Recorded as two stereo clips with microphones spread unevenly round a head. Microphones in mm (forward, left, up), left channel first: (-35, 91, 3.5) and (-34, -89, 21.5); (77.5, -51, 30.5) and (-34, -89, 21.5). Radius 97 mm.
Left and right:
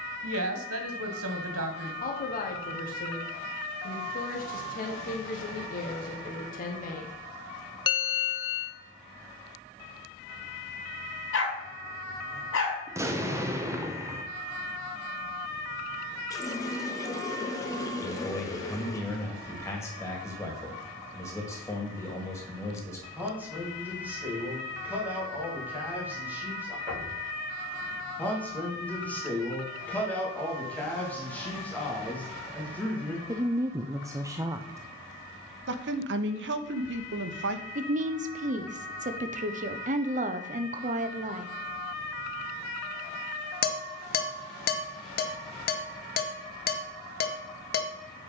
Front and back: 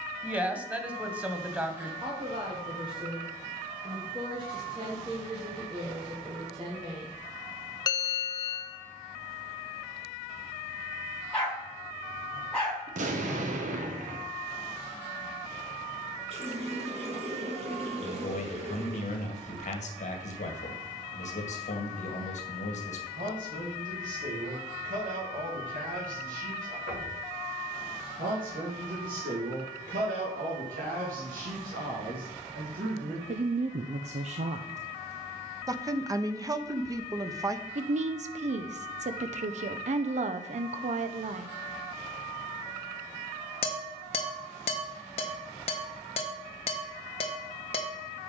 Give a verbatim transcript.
Yes, that is what some of the doctors. I'll provide, Overseer. You flourish his ten fingers in the air as if they were ten penny. The boy came near enough to cast back his rifle, and his lips formed the almost noiseless. Huntsman to the stable, cut out all the calves and sheep's eyes. Huntsman to the stable, cut out all the calves and sheep's eyes, and threw them in. But you needn't look so shocked. Ducking, I mean helping people and fight. It means peace, said Petruchio, and love and quiet life.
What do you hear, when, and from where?
0.2 s a woman speaking: 85° right, 1.7 m
2.0 s a woman speaking: 135° left, 1.4 m
7.9 s a bell: 30° left, 0.9 m
11.3 s a dog barking: 100° left, 4 m
12.9 s an explosion: 160° right, 1.1 m
16.3 s a running tap: 160° left, 1.1 m
18.0 s a man speaking: 10° left, 1.9 m
23.2 s a man speaking: 170° right, 2.5 m
26.9 s knocking: 160° right, 4 m
28.2 s a man speaking: 175° left, 2 m
33.3 s a woman speaking: 155° right, 0.6 m
35.7 s a woman speaking: 100° right, 1.0 m
37.8 s a woman speaking: 140° right, 0.9 m
43.6 s dishes clattering: 55° left, 1.4 m